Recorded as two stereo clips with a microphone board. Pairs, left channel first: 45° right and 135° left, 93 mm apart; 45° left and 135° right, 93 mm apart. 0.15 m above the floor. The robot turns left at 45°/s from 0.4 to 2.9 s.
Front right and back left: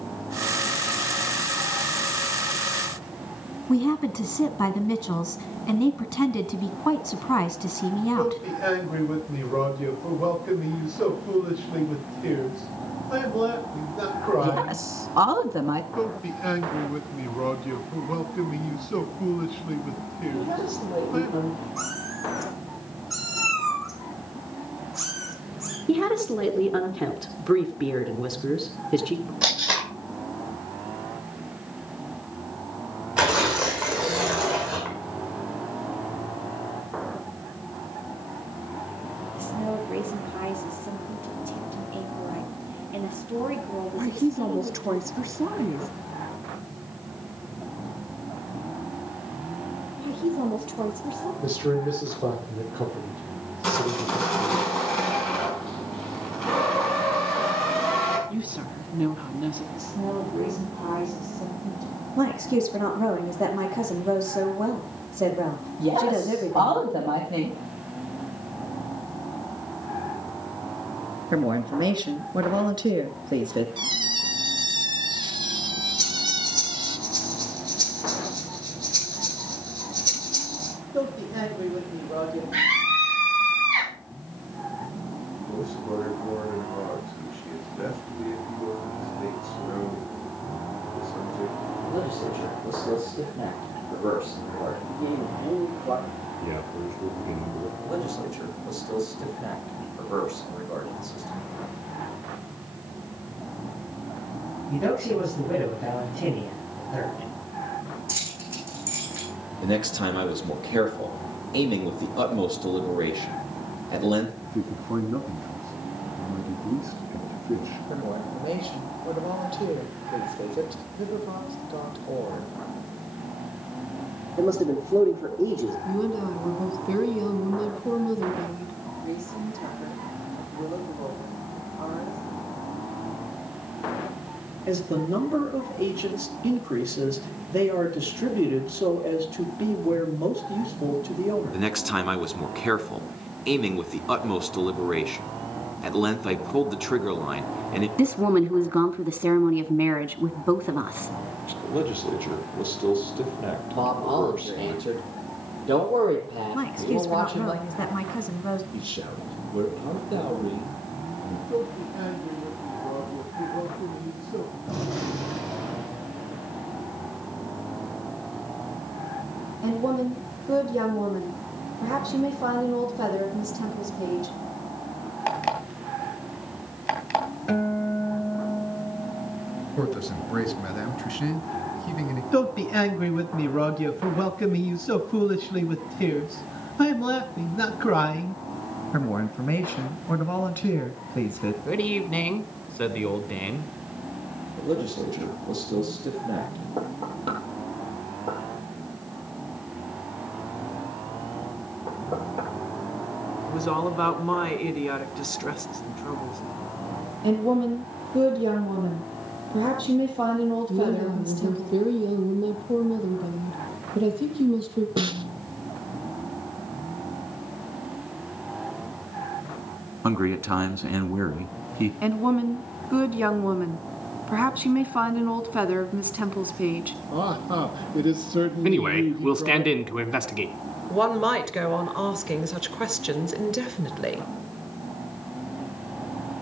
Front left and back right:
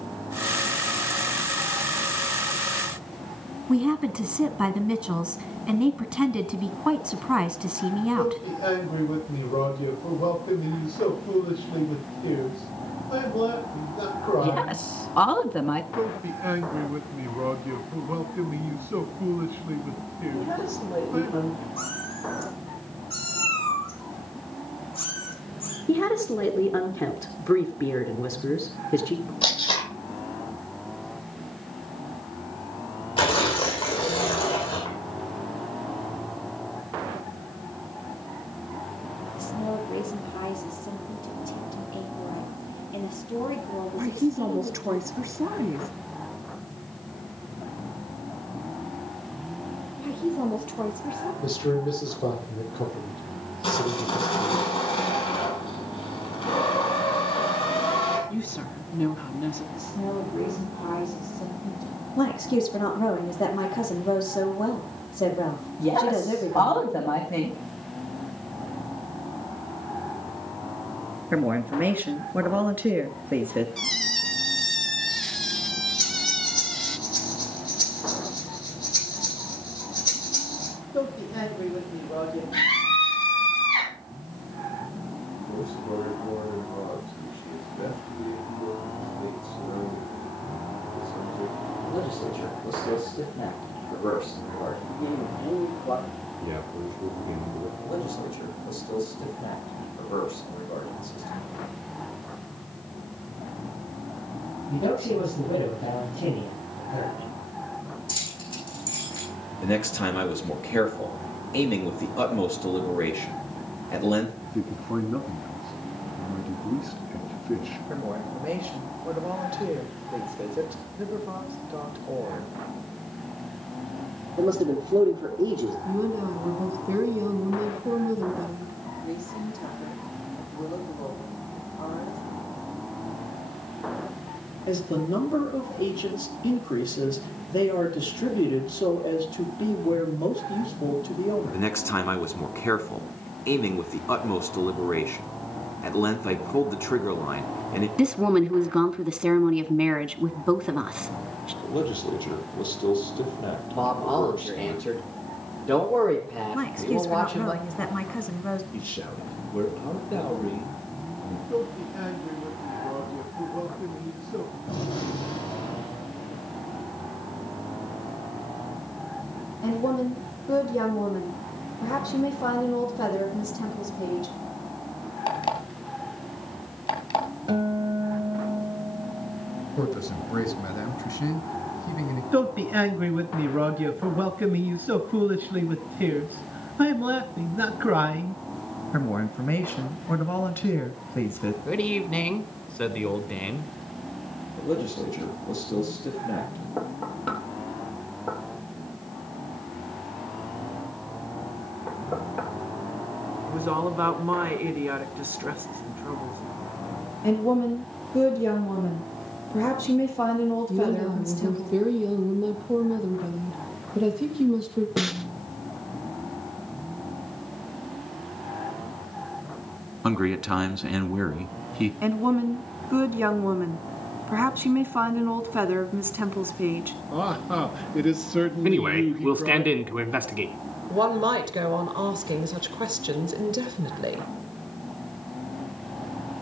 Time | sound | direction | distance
3.7 | a woman speaking | 75° right | 1.3 m
8.2 | a man speaking | 55° left | 9.5 m
14.4 | a woman speaking | 110° left | 1.2 m
15.9 | a man speaking | 120° right | 1.1 m
20.3 | a woman speaking | 100° left | 7 m
21.8 | a cat meowing | 50° left | 4.5 m
25.9 | a woman speaking | 55° left | 1.5 m
29.4 | tape being pulled | 55° left | 9.5 m
33.2 | tearing paper | 55° left | 5.5 m
39.3 | a woman speaking | 75° left | 4 m
43.9 | a woman speaking | straight behind | 1.9 m
50.0 | a woman speaking | 115° left | 4 m
51.4 | a man speaking | 65° left | 7 m
53.6 | sawing | 40° left | 5 m
58.3 | a woman speaking | 85° left | 1.5 m
59.7 | a woman speaking | 85° left | 7 m
62.2 | a woman speaking | 80° left | 4.5 m
65.8 | a woman speaking | 100° left | 8 m
71.3 | a woman speaking | 160° left | 1.8 m
73.8 | a squeak | 130° left | 0.9 m
76.0 | breathing | 90° left | 4.5 m
80.9 | a man speaking | 85° left | 7 m
82.5 | a scream | 65° left | 7 m
85.3 | a man speaking | 40° left | 8.5 m
91.8 | a man speaking | 70° left | 4.5 m
94.9 | a man speaking | 85° left | 8 m
96.4 | a man speaking | 175° right | 3 m
97.8 | a man speaking | 50° left | 8.5 m
104.7 | a man speaking | 45° left | 8.5 m
108.1 | keys jangling | 70° left | 6 m
109.6 | a man speaking | 100° left | 3 m
114.4 | a man speaking | 130° left | 1.3 m
117.9 | a woman speaking | 150° left | 5 m
124.4 | a man speaking | 175° right | 2.5 m
125.8 | a woman speaking | 140° right | 1.7 m
129.0 | a woman speaking | 75° left | 6.5 m
134.7 | a man speaking | 75° left | 4 m
141.5 | a man speaking | 55° left | 1.1 m
148.0 | a woman speaking | 155° left | 1.2 m
151.6 | a man speaking | 70° left | 3.5 m
153.8 | a man speaking | 120° left | 6 m
156.5 | a woman speaking | straight ahead | 1.1 m
158.7 | a man speaking | 110° left | 3 m
161.5 | a man speaking | 125° left | 5.5 m
164.7 | a gunshot | 50° left | 9 m
169.6 | a woman speaking | 85° left | 7 m
175.3 | an alarm clock | 30° left | 2.5 m
177.5 | a guitar | 125° right | 1.3 m
179.8 | a man speaking | 40° left | 2 m
182.3 | a man speaking | 100° right | 1.2 m
188.9 | a woman speaking | straight ahead | 1.2 m
191.7 | a man speaking | 5° right | 1.0 m
194.6 | a man speaking | 95° left | 2.5 m
196.8 | knocking | 120° left | 2.5 m
203.5 | a woman speaking | 130° right | 1.1 m
207.2 | a woman speaking | 105° left | 3.5 m
210.7 | a woman speaking | 140° left | 4 m
215.0 | a snare drum | 135° left | 0.6 m
220.0 | a man speaking | 145° left | 1.1 m
222.0 | a woman speaking | 175° right | 1.1 m
227.1 | a man speaking | 140° left | 1.7 m
228.6 | a man speaking | 165° right | 1.1 m
230.9 | a woman speaking | 145° right | 1.7 m